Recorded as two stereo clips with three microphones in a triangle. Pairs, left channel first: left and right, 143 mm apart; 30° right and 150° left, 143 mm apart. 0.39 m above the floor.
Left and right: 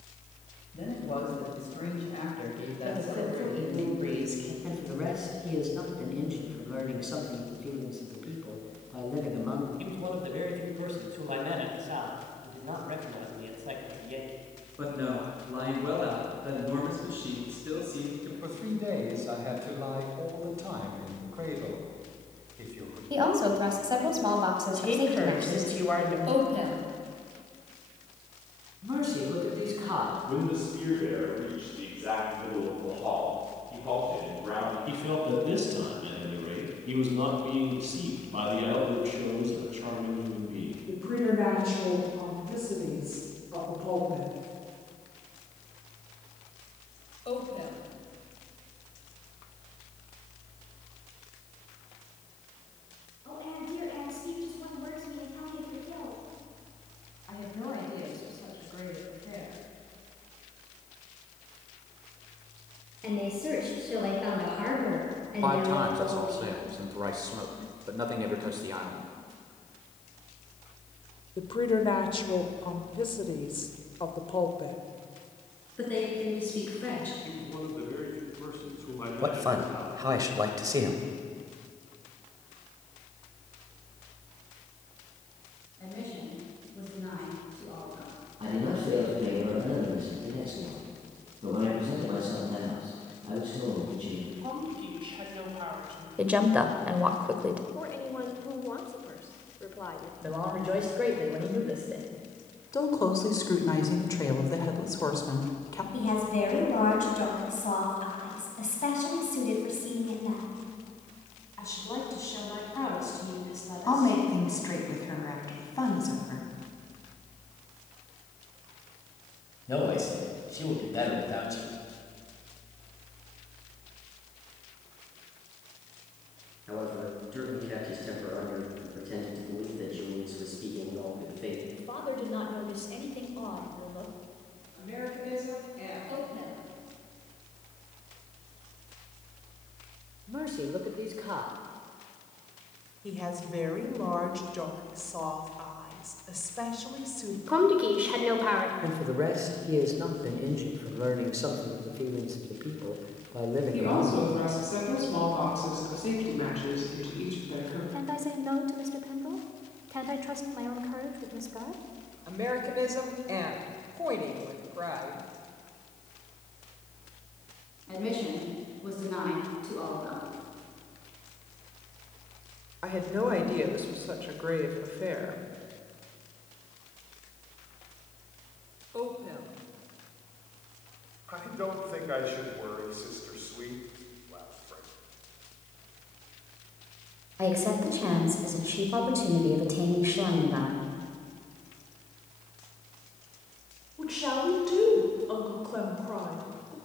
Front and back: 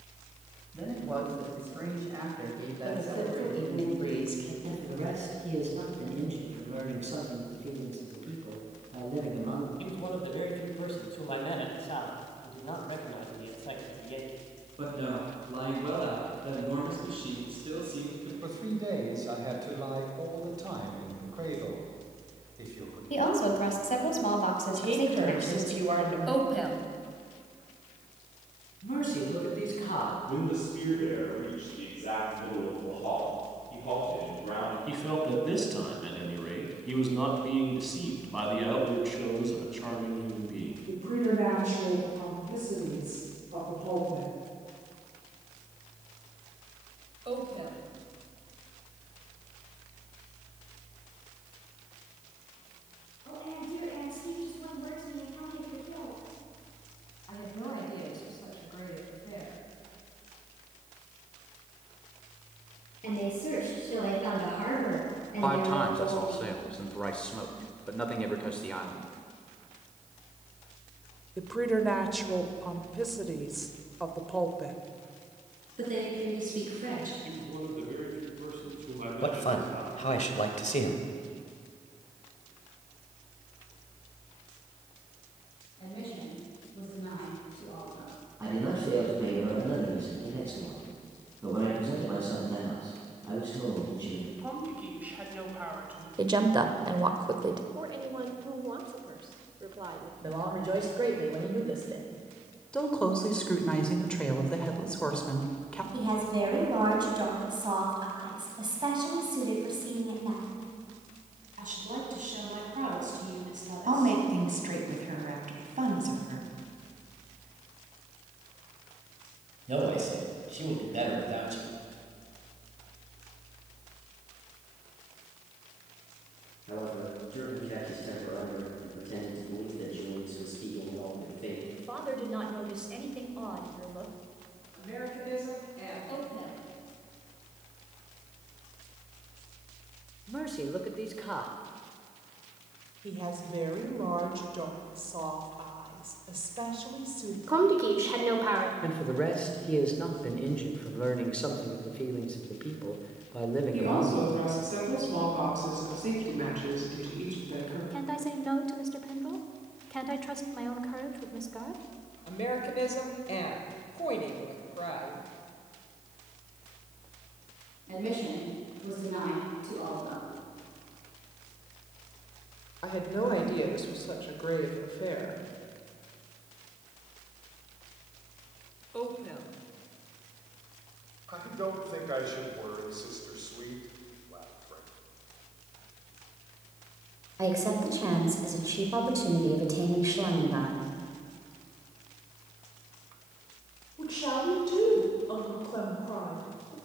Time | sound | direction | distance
0.7 | a man speaking | 65° left | 2.5 m
2.8 | a woman speaking | 70° right | 2 m
4.6 | a man speaking | 175° right | 3.5 m
9.8 | a man speaking | 70° right | 2 m
14.8 | a man speaking | 165° right | 4 m
18.4 | a man speaking | 155° right | 2.5 m
23.1 | a woman speaking | 35° right | 1.8 m
24.8 | a woman speaking | 165° left | 2 m
26.3 | a woman speaking | 120° right | 2 m
28.8 | a man speaking | 30° right | 4 m
30.3 | a man speaking | 10° right | 5 m
34.9 | a man speaking | 120° right | 3 m
40.9 | a woman speaking | 170° left | 5 m
47.2 | a woman speaking | 115° left | 2 m
53.2 | a woman speaking | 25° left | 5 m
57.3 | a woman speaking | 30° left | 3.5 m
63.0 | a woman speaking | 5° right | 5.5 m
65.4 | a man speaking | 105° right | 1.0 m
71.4 | a woman speaking | 60° left | 1.0 m
75.8 | a woman speaking | 165° left | 6 m
77.2 | a man speaking | 160° left | 3 m
79.2 | a man speaking | 30° right | 1.3 m
85.8 | a woman speaking | 20° left | 6 m
88.4 | a man speaking | 135° right | 3 m
94.4 | a woman speaking | 135° right | 2.5 m
96.2 | a woman speaking | 165° right | 1.1 m
97.8 | a woman speaking | 145° left | 1.0 m
100.2 | a man speaking | 170° right | 1.3 m
102.7 | a woman speaking | 45° left | 1.5 m
105.9 | a woman speaking | 95° left | 2.5 m
111.6 | a woman speaking | 155° left | 3.5 m
113.8 | a woman speaking | 150° left | 2.5 m
119.7 | a man speaking | 150° left | 3 m
126.7 | a man speaking | 5° right | 5.5 m
131.7 | a woman speaking | 70° left | 1.9 m
134.7 | a woman speaking | 50° left | 5.5 m
136.1 | a woman speaking | 75° right | 3 m
140.3 | a man speaking | 120° right | 0.9 m
143.0 | a woman speaking | straight behind | 1.6 m
147.5 | a woman speaking | 160° right | 1.0 m
148.8 | a man speaking | 100° right | 1.4 m
153.7 | a woman speaking | 130° left | 4.5 m
157.9 | a woman speaking | 110° right | 1.0 m
162.3 | a woman speaking | 35° right | 1.3 m
167.9 | a woman speaking | 175° left | 5 m
172.8 | a woman speaking | 25° right | 1.4 m
178.9 | a woman speaking | 95° right | 1.1 m
181.3 | a man speaking | 160° right | 2 m
187.4 | a woman speaking | 155° right | 1.8 m
194.0 | a woman speaking | 5° right | 1.6 m